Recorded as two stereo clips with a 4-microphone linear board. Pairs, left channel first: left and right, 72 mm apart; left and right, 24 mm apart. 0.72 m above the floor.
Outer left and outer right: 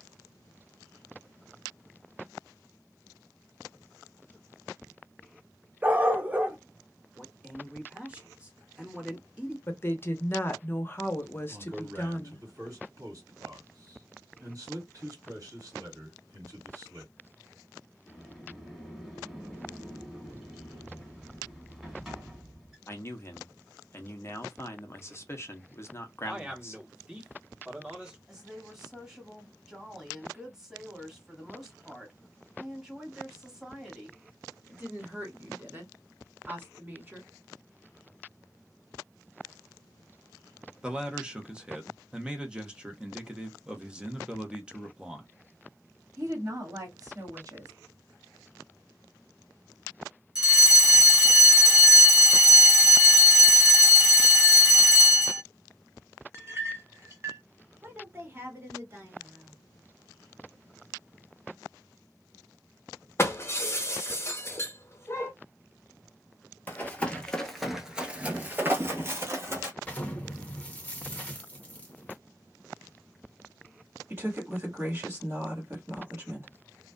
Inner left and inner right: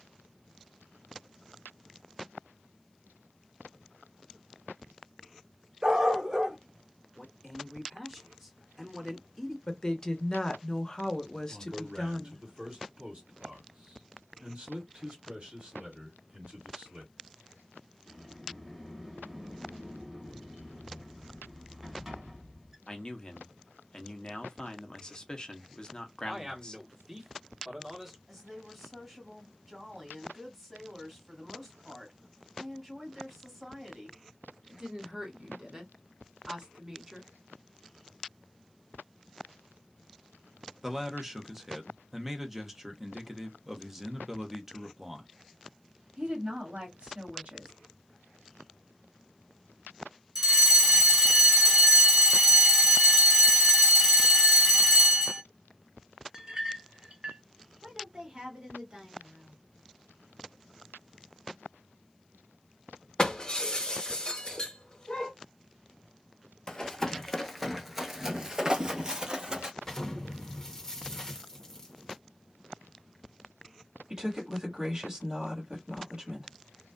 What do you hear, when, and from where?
5.8 s a dog barking: 25° right (ahead or behind), 0.5 m
7.2 s a man speaking: 20° right (ahead or behind), 1.1 m
9.7 s a woman speaking: 30° left (ahead or behind), 0.7 m
11.5 s a man speaking: 50° right (ahead or behind), 1.7 m
18.1 s a sliding door: centre (ahead or behind), 1.3 m
22.9 s a man speaking: 35° left (ahead or behind), 0.6 m
26.2 s a man speaking: 15° right (ahead or behind), 1.1 m
28.3 s a woman speaking: 5° right (ahead or behind), 1.5 m
34.7 s a woman speaking: 30° right (ahead or behind), 1.2 m
40.8 s a man speaking: 15° right (ahead or behind), 0.7 m
46.2 s a woman speaking: 55° right (ahead or behind), 1.5 m
50.4 s a fire alarm: 10° right (ahead or behind), 1.5 m
56.3 s a clink: 35° right (ahead or behind), 0.6 m
57.8 s a woman speaking: 35° right (ahead or behind), 1.1 m
63.2 s breaking glass: 35° left (ahead or behind), 0.6 m
66.7 s running footsteps: 25° left (ahead or behind), 0.9 m; by 69.7 s 40° right (ahead or behind), 1.3 m
69.8 s an explosion: 20° left (ahead or behind), 0.8 m
74.1 s a woman speaking: 30° right (ahead or behind), 1.4 m